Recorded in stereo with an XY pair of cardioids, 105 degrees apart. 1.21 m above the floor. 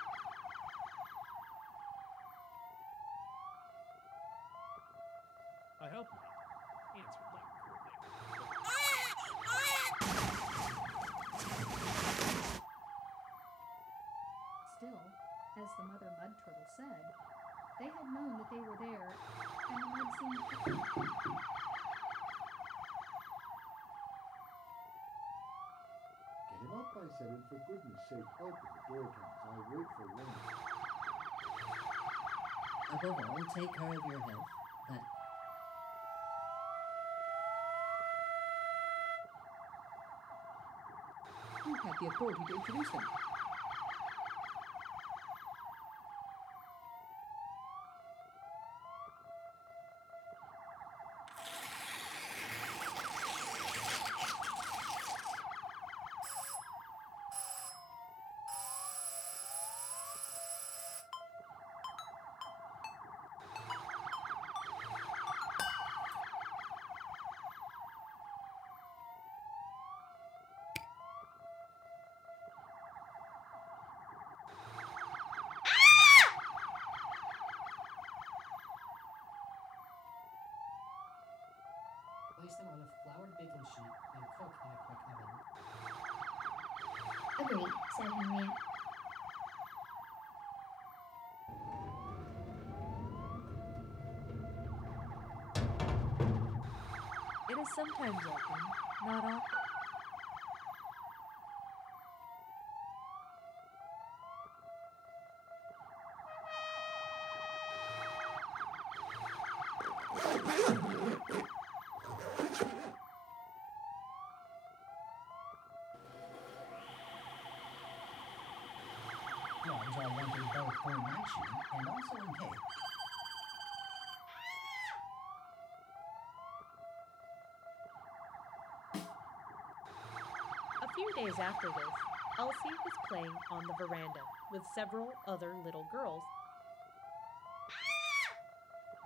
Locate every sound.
5.8 s a woman speaking: 60° left, 0.7 m
8.6 s a baby crying: 10° left, 0.6 m
10.0 s tearing paper: 40° right, 1.1 m
14.7 s a woman speaking: 10° right, 1.9 m
20.7 s knocking: 45° right, 4 m
26.5 s a man speaking: 40° right, 2.5 m
32.9 s a man speaking: 65° left, 4.5 m
35.1 s a flute: 65° right, 4 m
41.6 s a man speaking: 45° right, 1.1 m
51.3 s tearing paper: 5° right, 2.5 m
56.2 s a doorbell: 40° right, 3 m
61.1 s a ringtone: 40° left, 1.0 m
65.6 s a chime: 55° left, 1.1 m
70.8 s a camera shutter: 10° right, 0.7 m
75.7 s a scream: 40° left, 0.9 m
82.4 s a man speaking: 40° left, 5.5 m
87.4 s a woman speaking: 60° left, 4.5 m
91.5 s a sliding door: 15° left, 2.5 m
97.5 s a woman speaking: 60° left, 1.0 m
99.5 s a piano: 45° right, 1.5 m
106.2 s a trumpet: 35° left, 1.4 m
109.8 s a zipper: 65° right, 1.1 m
115.9 s sawing: 60° left, 1.9 m
119.6 s a man speaking: 50° left, 6.5 m
122.7 s a violin: 55° right, 2.5 m
124.3 s a scream: 5° left, 3 m
128.9 s a snare drum: 55° left, 3.5 m
130.8 s a woman speaking: 45° left, 1.0 m
137.7 s a scream: 15° left, 1.9 m